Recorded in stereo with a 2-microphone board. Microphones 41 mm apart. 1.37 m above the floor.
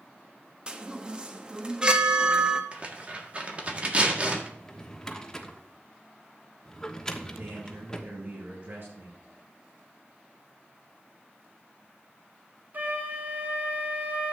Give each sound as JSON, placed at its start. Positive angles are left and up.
{"t": 0.7, "sound": "a chime", "side_deg": -25, "distance_m": 0.9}
{"t": 2.7, "sound": "tearing paper", "side_deg": -30, "distance_m": 1.6}
{"t": 4.6, "sound": "a drawer", "side_deg": 15, "distance_m": 1.2}
{"t": 7.4, "sound": "a man speaking", "side_deg": -60, "distance_m": 7.0}
{"t": 12.7, "sound": "a flute", "side_deg": -45, "distance_m": 1.7}